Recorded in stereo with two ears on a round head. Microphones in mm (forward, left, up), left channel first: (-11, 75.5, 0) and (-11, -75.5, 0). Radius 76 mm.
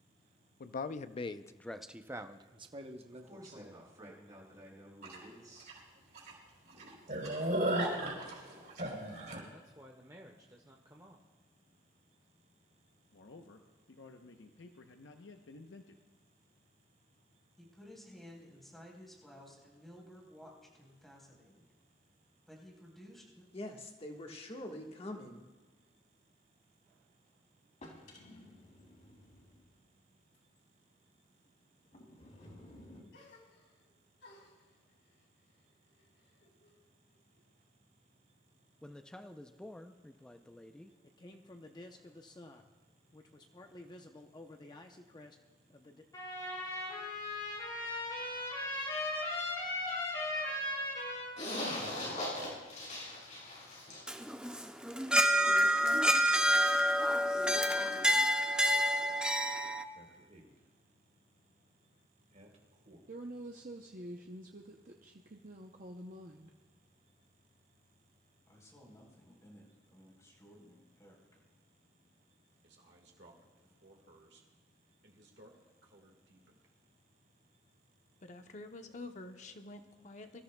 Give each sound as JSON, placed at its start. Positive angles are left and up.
{"t": 0.6, "sound": "a man speaking", "side_deg": 60, "distance_m": 0.7}
{"t": 3.1, "sound": "a man speaking", "side_deg": -25, "distance_m": 7.0}
{"t": 5.0, "sound": "chewing", "side_deg": -50, "distance_m": 4.0}
{"t": 9.5, "sound": "a man speaking", "side_deg": -20, "distance_m": 0.8}
{"t": 13.1, "sound": "a man speaking", "side_deg": 75, "distance_m": 0.8}
{"t": 17.6, "sound": "a woman speaking", "side_deg": 0, "distance_m": 4.0}
{"t": 23.5, "sound": "a woman speaking", "side_deg": 35, "distance_m": 1.5}
{"t": 27.8, "sound": "a drawer", "side_deg": 45, "distance_m": 3.0}
{"t": 33.1, "sound": "a gasp", "side_deg": 80, "distance_m": 4.0}
{"t": 38.8, "sound": "a man speaking", "side_deg": 5, "distance_m": 0.5}
{"t": 41.0, "sound": "a man speaking", "side_deg": 25, "distance_m": 0.7}
{"t": 46.1, "sound": "a trumpet", "side_deg": 25, "distance_m": 6.0}
{"t": 51.4, "sound": "a zipper", "side_deg": 45, "distance_m": 6.5}
{"t": 54.1, "sound": "a chime", "side_deg": -5, "distance_m": 0.6}
{"t": 60.0, "sound": "a man speaking", "side_deg": -45, "distance_m": 3.5}
{"t": 63.1, "sound": "a woman speaking", "side_deg": -50, "distance_m": 0.7}
{"t": 68.5, "sound": "a man speaking", "side_deg": 20, "distance_m": 4.0}
{"t": 72.6, "sound": "a man speaking", "side_deg": -65, "distance_m": 1.7}
{"t": 78.2, "sound": "a woman speaking", "side_deg": 40, "distance_m": 0.9}